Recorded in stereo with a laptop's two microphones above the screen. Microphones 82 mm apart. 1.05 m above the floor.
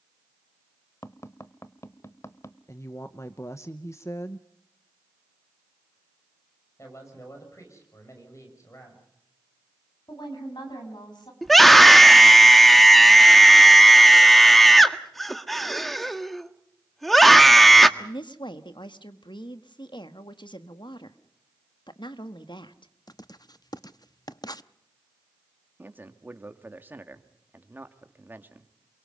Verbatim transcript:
And you want my blessing, he said. There was no other priest for many leagues around. But when her mother-in-law saw... In this way, the oyster breathes the air which is in the water. But not only that. Hansen would vote for their senator, and not for the convention.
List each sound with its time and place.
1.0 s tapping: 35° left (ahead or behind), 0.9 m
2.7 s a woman speaking: 40° left (ahead or behind), 0.9 m
6.8 s a man speaking: 40° left (ahead or behind), 6 m
10.1 s a woman speaking: 70° left (ahead or behind), 6.5 m
11.4 s a scream: 5° left (ahead or behind), 1.6 m
18.0 s a woman speaking: 80° left, 1.3 m
23.1 s writing: 55° left (ahead or behind), 0.6 m
25.8 s a man speaking: 25° right (ahead or behind), 2 m